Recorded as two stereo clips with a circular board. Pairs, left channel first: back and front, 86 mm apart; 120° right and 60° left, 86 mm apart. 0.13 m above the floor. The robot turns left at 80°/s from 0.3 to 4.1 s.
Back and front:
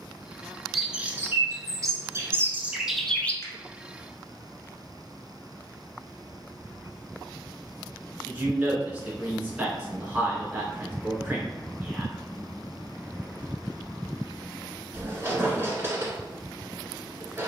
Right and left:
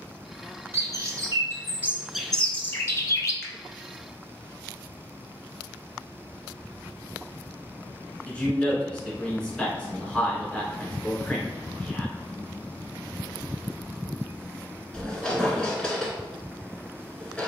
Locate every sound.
0.7 s a bird: 90° left, 0.5 m; by 3.3 s 120° right, 0.5 m
3.4 s a finger snap: 160° left, 1.1 m; by 3.5 s 150° left, 1.1 m
8.3 s a man speaking: 45° right, 1.2 m
14.9 s a squeak: 45° right, 1.1 m